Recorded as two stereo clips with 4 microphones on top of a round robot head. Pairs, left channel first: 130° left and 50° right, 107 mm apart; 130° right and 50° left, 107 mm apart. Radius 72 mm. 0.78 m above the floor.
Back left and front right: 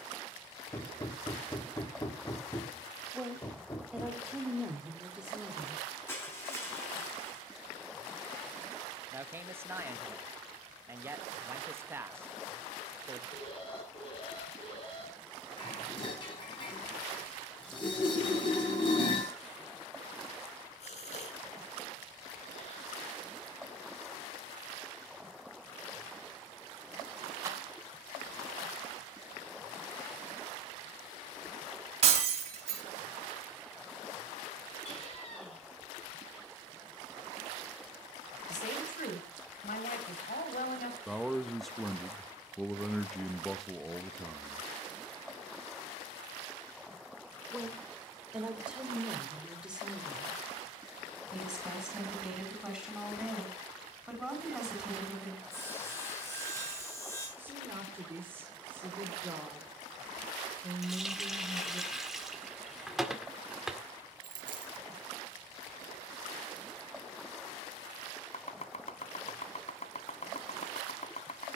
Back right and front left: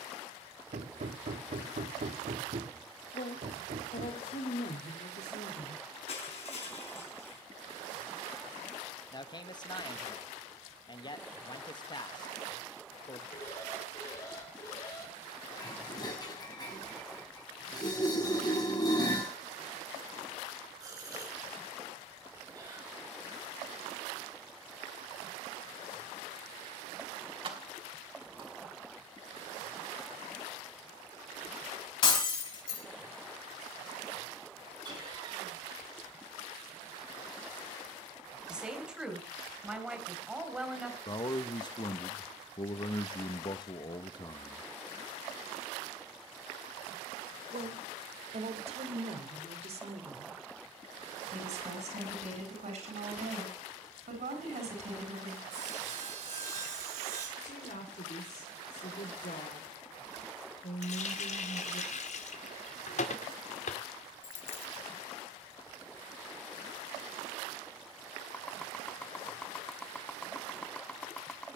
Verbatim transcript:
Now came the Snai into it, and yet went as fast. My wife is all well enough. Bowers and splendid, full of energy and bustle all the time. Well, then I will tell you now how you disintegrate. And this guy's tempted the question all day. But Rodney hesitated a bit. Soon after this, it's a good job. Remembering his lips.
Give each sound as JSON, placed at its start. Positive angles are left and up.
{"t": 0.7, "sound": "hammering", "azimuth_deg": 65, "distance_m": 1.3}
{"t": 3.1, "sound": "a woman speaking", "azimuth_deg": -135, "distance_m": 2.0}
{"t": 6.1, "sound": "crushing", "azimuth_deg": -165, "distance_m": 5.0}
{"t": 9.1, "sound": "a man speaking", "azimuth_deg": -110, "distance_m": 1.4}
{"t": 13.3, "sound": "an alarm", "azimuth_deg": 170, "distance_m": 7.0}
{"t": 15.6, "sound": "dishes clattering", "azimuth_deg": 175, "distance_m": 4.5}
{"t": 20.8, "sound": "a gasp", "azimuth_deg": 110, "distance_m": 5.0}
{"t": 27.4, "sound": "keys jangling", "azimuth_deg": 10, "distance_m": 3.0}
{"t": 32.0, "sound": "breaking glass", "azimuth_deg": -85, "distance_m": 4.0}
{"t": 34.9, "sound": "laughter", "azimuth_deg": 95, "distance_m": 8.5}
{"t": 38.5, "sound": "a woman speaking", "azimuth_deg": 135, "distance_m": 3.5}
{"t": 41.1, "sound": "a man speaking", "azimuth_deg": -145, "distance_m": 0.7}
{"t": 47.5, "sound": "a woman speaking", "azimuth_deg": 30, "distance_m": 3.5}
{"t": 51.3, "sound": "a woman speaking", "azimuth_deg": 35, "distance_m": 8.0}
{"t": 55.5, "sound": "sawing", "azimuth_deg": 60, "distance_m": 9.0}
{"t": 57.4, "sound": "a woman speaking", "azimuth_deg": -120, "distance_m": 3.0}
{"t": 60.8, "sound": "a running tap", "azimuth_deg": -140, "distance_m": 1.7}
{"t": 64.2, "sound": "a dropped coin", "azimuth_deg": -100, "distance_m": 2.5}
{"t": 68.3, "sound": "chopping", "azimuth_deg": 150, "distance_m": 0.9}